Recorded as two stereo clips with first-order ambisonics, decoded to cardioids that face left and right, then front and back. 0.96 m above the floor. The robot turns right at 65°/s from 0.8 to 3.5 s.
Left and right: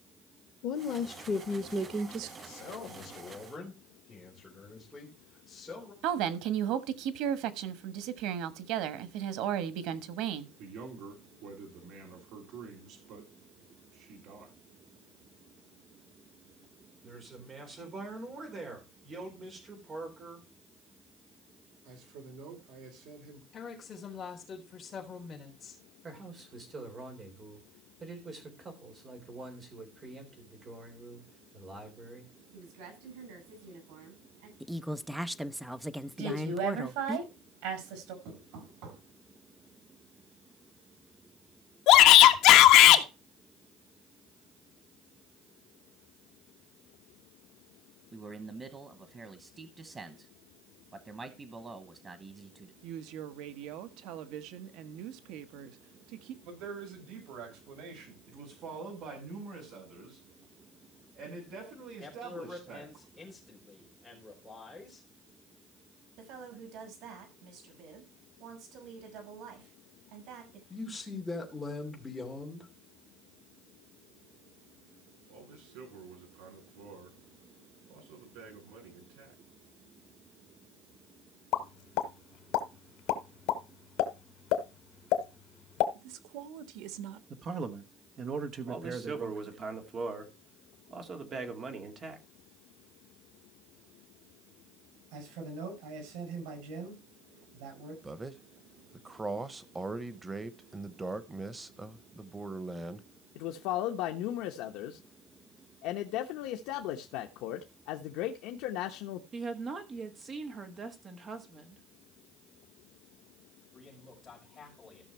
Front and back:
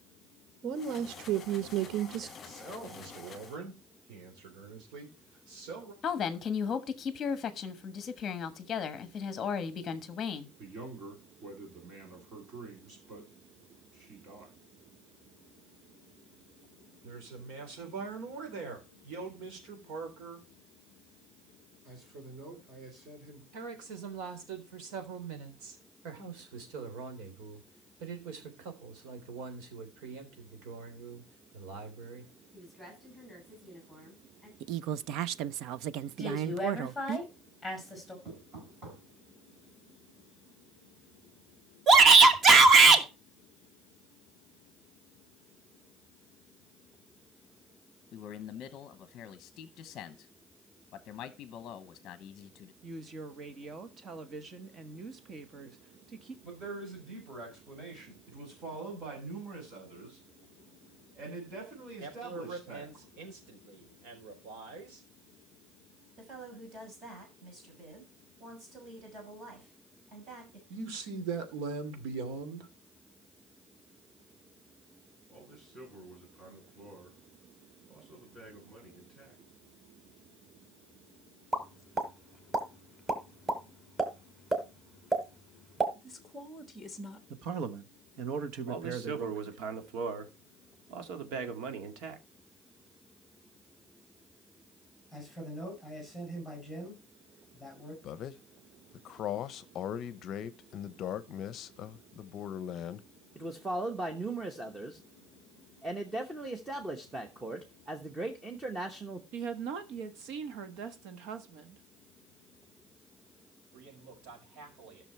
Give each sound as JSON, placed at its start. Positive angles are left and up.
{"t": 0.6, "sound": "a woman speaking", "azimuth_deg": 120, "distance_m": 0.8}
{"t": 2.4, "sound": "a man speaking", "azimuth_deg": 100, "distance_m": 3.5}
{"t": 6.0, "sound": "a woman speaking", "azimuth_deg": -65, "distance_m": 1.3}
{"t": 10.6, "sound": "a man speaking", "azimuth_deg": -130, "distance_m": 3.0}
{"t": 17.0, "sound": "a man speaking", "azimuth_deg": -155, "distance_m": 4.0}
{"t": 21.9, "sound": "a man speaking", "azimuth_deg": -120, "distance_m": 4.0}
{"t": 23.5, "sound": "a woman speaking", "azimuth_deg": 155, "distance_m": 3.5}
{"t": 26.0, "sound": "a man speaking", "azimuth_deg": -160, "distance_m": 3.5}
{"t": 32.5, "sound": "a woman speaking", "azimuth_deg": -90, "distance_m": 8.5}
{"t": 34.6, "sound": "a woman speaking", "azimuth_deg": 180, "distance_m": 0.5}
{"t": 36.2, "sound": "a woman speaking", "azimuth_deg": -90, "distance_m": 5.0}
{"t": 38.2, "sound": "knocking", "azimuth_deg": -120, "distance_m": 8.5}
{"t": 41.9, "sound": "a shout", "azimuth_deg": 120, "distance_m": 1.3}
{"t": 48.1, "sound": "a man speaking", "azimuth_deg": -25, "distance_m": 0.9}
{"t": 52.8, "sound": "a woman speaking", "azimuth_deg": -115, "distance_m": 1.2}
{"t": 56.4, "sound": "a man speaking", "azimuth_deg": -120, "distance_m": 6.5}
{"t": 58.3, "sound": "a man speaking", "azimuth_deg": -135, "distance_m": 5.5}
{"t": 62.0, "sound": "a man speaking", "azimuth_deg": 175, "distance_m": 4.5}
{"t": 66.2, "sound": "a woman speaking", "azimuth_deg": -125, "distance_m": 6.0}
{"t": 70.7, "sound": "a man speaking", "azimuth_deg": 170, "distance_m": 2.5}
{"t": 75.3, "sound": "a man speaking", "azimuth_deg": -105, "distance_m": 9.5}
{"t": 81.5, "sound": "a pop", "azimuth_deg": 100, "distance_m": 1.4}
{"t": 86.0, "sound": "a woman speaking", "azimuth_deg": -85, "distance_m": 1.5}
{"t": 87.3, "sound": "a man speaking", "azimuth_deg": -150, "distance_m": 1.2}
{"t": 88.7, "sound": "a man speaking", "azimuth_deg": -155, "distance_m": 1.8}
{"t": 95.1, "sound": "a man speaking", "azimuth_deg": -95, "distance_m": 7.0}
{"t": 98.0, "sound": "a man speaking", "azimuth_deg": -15, "distance_m": 0.7}
{"t": 103.3, "sound": "a man speaking", "azimuth_deg": 100, "distance_m": 0.9}
{"t": 109.3, "sound": "a woman speaking", "azimuth_deg": -155, "distance_m": 1.6}
{"t": 113.7, "sound": "a man speaking", "azimuth_deg": 165, "distance_m": 5.5}